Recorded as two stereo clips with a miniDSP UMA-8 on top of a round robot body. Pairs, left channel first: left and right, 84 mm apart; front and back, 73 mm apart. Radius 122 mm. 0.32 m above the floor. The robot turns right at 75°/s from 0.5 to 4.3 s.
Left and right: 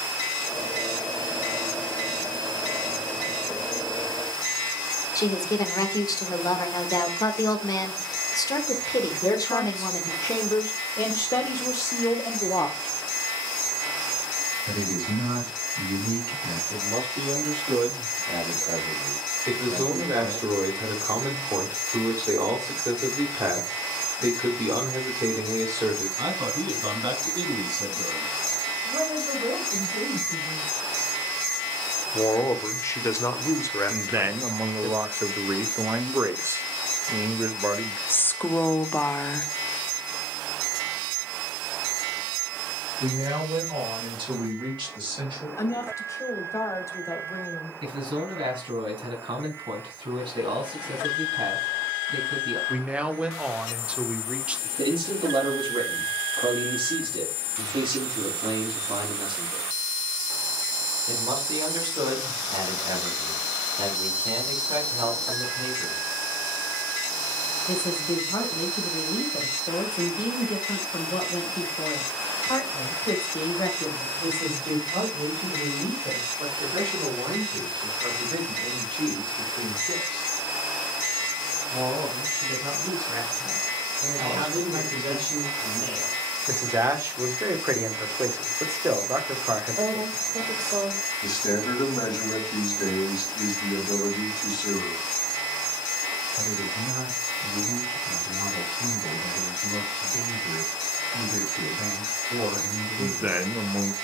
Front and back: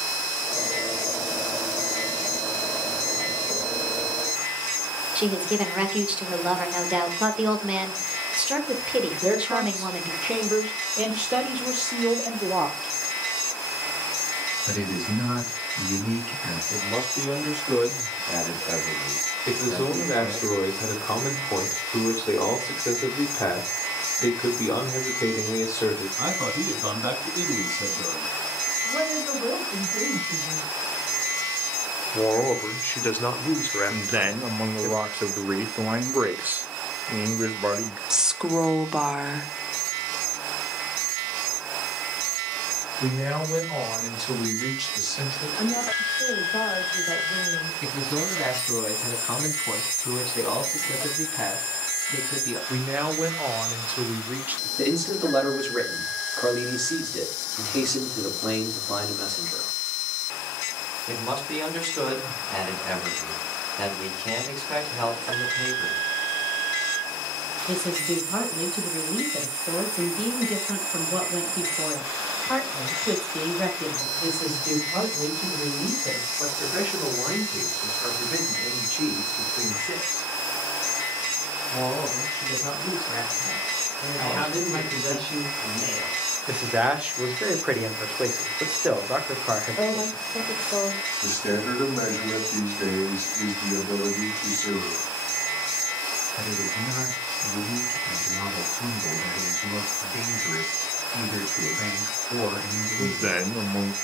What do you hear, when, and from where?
5.2 s a woman speaking: 110° left, 1.8 m
9.2 s a man speaking: 110° left, 1.4 m
14.7 s a man speaking: 105° right, 5 m
16.7 s a man speaking: 100° right, 5 m
19.5 s a man speaking: 55° right, 2 m
26.2 s a man speaking: 125° right, 3.5 m
28.9 s a woman speaking: 105° right, 5 m
32.1 s a man speaking: 50° left, 1.4 m
33.9 s a man speaking: 130° right, 1.0 m
38.1 s a woman speaking: 110° left, 0.9 m
43.0 s a man speaking: 95° right, 3.5 m
45.6 s a woman speaking: 40° left, 2 m
47.8 s a man speaking: 80° right, 4.5 m
52.7 s a man speaking: 145° right, 1.4 m
54.8 s a man speaking: 90° right, 6.5 m
61.1 s a man speaking: 85° right, 4.5 m
67.7 s a woman speaking: 80° left, 2.5 m
74.2 s a woman speaking: 95° right, 5.5 m
76.4 s a man speaking: 105° right, 4.5 m
81.7 s a man speaking: 45° right, 2.5 m
84.2 s a man speaking: 90° right, 4.5 m
86.5 s a man speaking: 115° right, 1.8 m
89.8 s a woman speaking: 70° right, 1.8 m
91.2 s a man speaking: 55° left, 2.5 m
96.4 s a man speaking: 105° right, 5 m
103.0 s a man speaking: 110° right, 0.8 m